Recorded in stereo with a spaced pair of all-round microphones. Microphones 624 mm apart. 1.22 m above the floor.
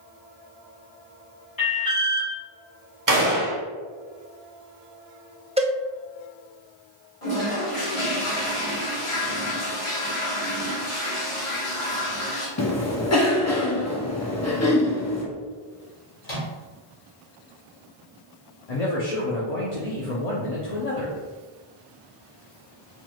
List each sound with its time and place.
1.6 s an alarm: 35° left (ahead or behind), 0.9 m
3.1 s a gunshot: 30° right (ahead or behind), 0.7 m
5.6 s a cowbell: 10° right (ahead or behind), 0.7 m
7.2 s a toilet flushing: 50° left (ahead or behind), 1.4 m
12.6 s a cough: 25° left (ahead or behind), 0.8 m
16.2 s a microwave: 80° left, 1.4 m
18.7 s a man speaking: 70° left (ahead or behind), 0.9 m